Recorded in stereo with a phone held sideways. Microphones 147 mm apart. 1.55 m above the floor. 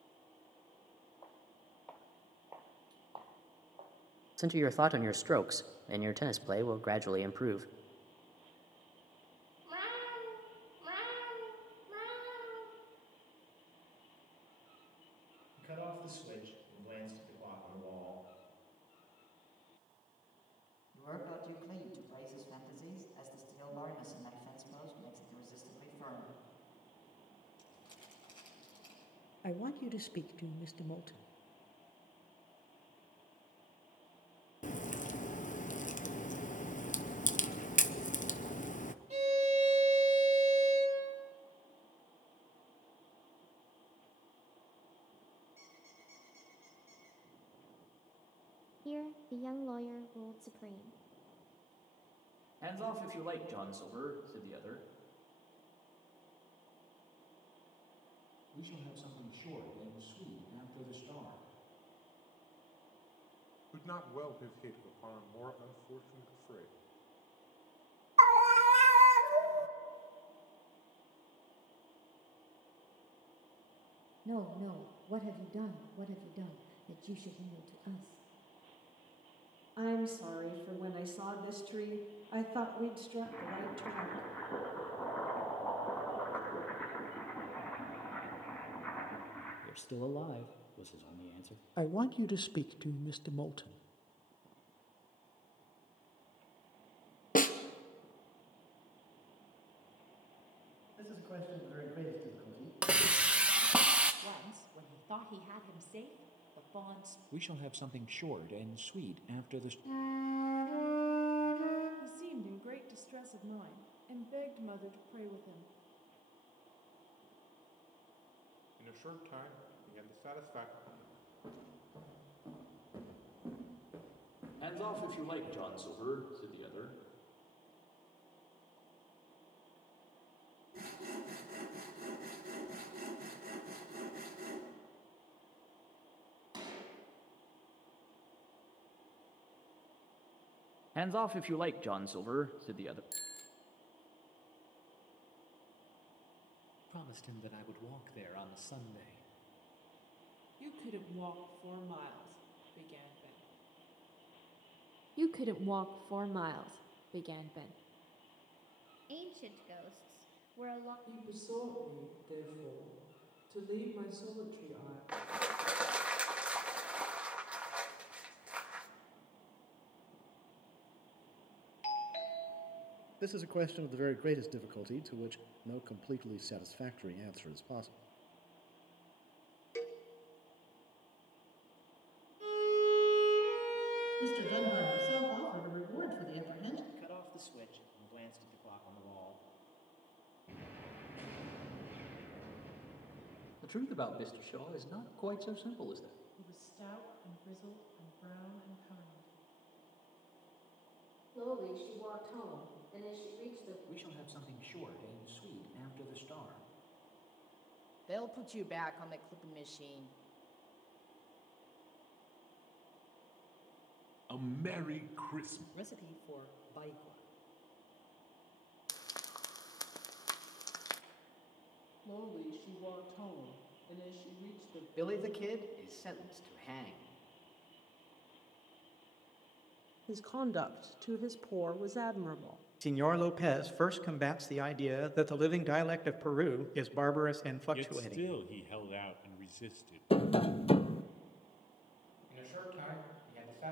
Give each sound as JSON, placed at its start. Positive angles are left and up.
{"t": 1.2, "sound": "footsteps", "side_deg": 30, "distance_m": 1.9}
{"t": 4.4, "sound": "a man speaking", "side_deg": -25, "distance_m": 0.7}
{"t": 9.7, "sound": "a cat meowing", "side_deg": -30, "distance_m": 3.5}
{"t": 15.6, "sound": "a man speaking", "side_deg": -85, "distance_m": 7.0}
{"t": 20.9, "sound": "a man speaking", "side_deg": 30, "distance_m": 10.0}
{"t": 27.6, "sound": "crumpling", "side_deg": 35, "distance_m": 7.5}
{"t": 29.4, "sound": "a man speaking", "side_deg": 80, "distance_m": 1.0}
{"t": 34.6, "sound": "a crack", "side_deg": 60, "distance_m": 0.8}
{"t": 39.1, "sound": "a violin", "side_deg": -50, "distance_m": 3.0}
{"t": 45.6, "sound": "a squeak", "side_deg": -15, "distance_m": 9.0}
{"t": 48.9, "sound": "a woman speaking", "side_deg": 5, "distance_m": 0.7}
{"t": 52.6, "sound": "a man speaking", "side_deg": -25, "distance_m": 3.0}
{"t": 58.5, "sound": "a man speaking", "side_deg": -30, "distance_m": 9.5}
{"t": 63.7, "sound": "a man speaking", "side_deg": 25, "distance_m": 1.9}
{"t": 68.2, "sound": "a scream", "side_deg": -50, "distance_m": 1.3}
{"t": 74.2, "sound": "a woman speaking", "side_deg": -65, "distance_m": 1.5}
{"t": 79.8, "sound": "a woman speaking", "side_deg": -35, "distance_m": 2.5}
{"t": 83.2, "sound": "boiling", "side_deg": 10, "distance_m": 6.5}
{"t": 89.6, "sound": "a man speaking", "side_deg": 50, "distance_m": 1.1}
{"t": 91.8, "sound": "a man speaking", "side_deg": 30, "distance_m": 0.7}
{"t": 97.3, "sound": "a snare drum", "side_deg": 65, "distance_m": 1.2}
{"t": 101.0, "sound": "a man speaking", "side_deg": -15, "distance_m": 8.5}
{"t": 102.8, "sound": "a hiss", "side_deg": -10, "distance_m": 1.4}
{"t": 104.2, "sound": "a woman speaking", "side_deg": -55, "distance_m": 2.0}
{"t": 107.3, "sound": "a man speaking", "side_deg": -55, "distance_m": 0.9}
{"t": 109.8, "sound": "a flute", "side_deg": 75, "distance_m": 3.0}
{"t": 112.0, "sound": "a woman speaking", "side_deg": -60, "distance_m": 2.0}
{"t": 118.8, "sound": "a man speaking", "side_deg": -60, "distance_m": 1.9}
{"t": 120.9, "sound": "footsteps", "side_deg": -30, "distance_m": 9.5}
{"t": 124.6, "sound": "a man speaking", "side_deg": 35, "distance_m": 4.5}
{"t": 130.7, "sound": "sawing", "side_deg": -80, "distance_m": 3.0}
{"t": 136.5, "sound": "a gunshot", "side_deg": -30, "distance_m": 5.5}
{"t": 140.9, "sound": "a man speaking", "side_deg": -10, "distance_m": 0.7}
{"t": 143.1, "sound": "a bicycle bell", "side_deg": 0, "distance_m": 2.5}
{"t": 146.9, "sound": "a man speaking", "side_deg": 60, "distance_m": 1.6}
{"t": 150.6, "sound": "a woman speaking", "side_deg": -50, "distance_m": 2.5}
{"t": 155.2, "sound": "a woman speaking", "side_deg": -30, "distance_m": 0.7}
{"t": 159.1, "sound": "a woman speaking", "side_deg": -60, "distance_m": 0.9}
{"t": 161.1, "sound": "a woman speaking", "side_deg": -30, "distance_m": 5.5}
{"t": 165.1, "sound": "crushing", "side_deg": -10, "distance_m": 1.2}
{"t": 171.8, "sound": "a doorbell", "side_deg": 55, "distance_m": 3.0}
{"t": 173.2, "sound": "a man speaking", "side_deg": -85, "distance_m": 0.6}
{"t": 179.8, "sound": "a cowbell", "side_deg": 15, "distance_m": 1.6}
{"t": 182.4, "sound": "a violin", "side_deg": -60, "distance_m": 8.0}
{"t": 184.2, "sound": "a woman speaking", "side_deg": 45, "distance_m": 8.5}
{"t": 186.9, "sound": "a man speaking", "side_deg": 60, "distance_m": 2.5}
{"t": 190.5, "sound": "an explosion", "side_deg": -15, "distance_m": 5.0}
{"t": 193.6, "sound": "a man speaking", "side_deg": 30, "distance_m": 2.0}
{"t": 196.4, "sound": "a woman speaking", "side_deg": 25, "distance_m": 9.5}
{"t": 201.3, "sound": "a woman speaking", "side_deg": -5, "distance_m": 6.5}
{"t": 203.9, "sound": "a man speaking", "side_deg": 15, "distance_m": 4.5}
{"t": 208.1, "sound": "a woman speaking", "side_deg": 0, "distance_m": 1.4}
{"t": 214.3, "sound": "a man speaking", "side_deg": -15, "distance_m": 1.6}
{"t": 215.7, "sound": "a man speaking", "side_deg": 50, "distance_m": 1.7}
{"t": 218.9, "sound": "frying", "side_deg": 25, "distance_m": 0.7}
{"t": 222.1, "sound": "a woman speaking", "side_deg": 35, "distance_m": 2.0}
{"t": 225.0, "sound": "a man speaking", "side_deg": 5, "distance_m": 3.0}
{"t": 230.1, "sound": "a woman speaking", "side_deg": -25, "distance_m": 0.8}
{"t": 232.8, "sound": "a man speaking", "side_deg": 0, "distance_m": 1.0}
{"t": 237.7, "sound": "a man speaking", "side_deg": 60, "distance_m": 1.0}
{"t": 240.1, "sound": "tapping", "side_deg": 40, "distance_m": 0.5}
{"t": 242.3, "sound": "a man speaking", "side_deg": -65, "distance_m": 8.0}